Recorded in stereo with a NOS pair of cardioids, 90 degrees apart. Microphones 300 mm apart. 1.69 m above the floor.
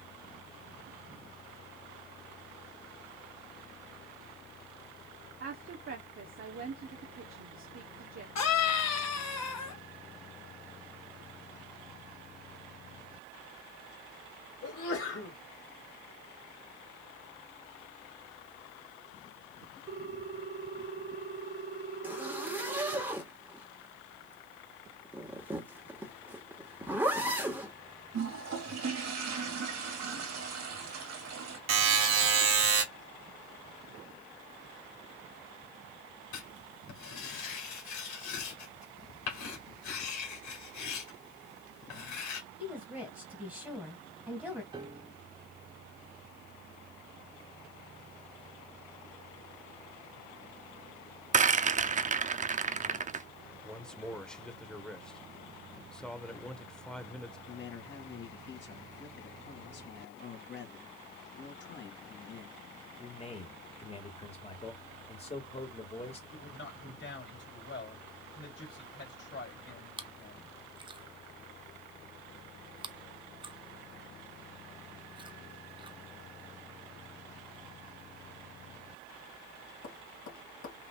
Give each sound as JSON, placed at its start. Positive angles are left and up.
{"t": 5.4, "sound": "a woman speaking", "azimuth_deg": -45, "distance_m": 1.0}
{"t": 8.3, "sound": "a scream", "azimuth_deg": 60, "distance_m": 2.0}
{"t": 14.6, "sound": "a sneeze", "azimuth_deg": 50, "distance_m": 3.0}
{"t": 19.9, "sound": "a ringtone", "azimuth_deg": -45, "distance_m": 1.9}
{"t": 22.0, "sound": "a zipper", "azimuth_deg": -5, "distance_m": 1.6}
{"t": 28.1, "sound": "a toilet flushing", "azimuth_deg": -60, "distance_m": 2.0}
{"t": 31.7, "sound": "a buzzer", "azimuth_deg": -60, "distance_m": 2.0}
{"t": 36.3, "sound": "writing", "azimuth_deg": 70, "distance_m": 2.0}
{"t": 42.6, "sound": "a woman speaking", "azimuth_deg": -5, "distance_m": 2.0}
{"t": 44.7, "sound": "a piano", "azimuth_deg": -15, "distance_m": 1.0}
{"t": 51.3, "sound": "a rattle", "azimuth_deg": -25, "distance_m": 0.5}
{"t": 53.6, "sound": "a man speaking", "azimuth_deg": 0, "distance_m": 1.1}
{"t": 57.5, "sound": "a man speaking", "azimuth_deg": 40, "distance_m": 2.5}
{"t": 63.0, "sound": "a man speaking", "azimuth_deg": 20, "distance_m": 2.0}
{"t": 66.3, "sound": "a man speaking", "azimuth_deg": 40, "distance_m": 3.5}
{"t": 70.0, "sound": "chewing", "azimuth_deg": -15, "distance_m": 0.6}
{"t": 79.8, "sound": "tapping", "azimuth_deg": 45, "distance_m": 2.5}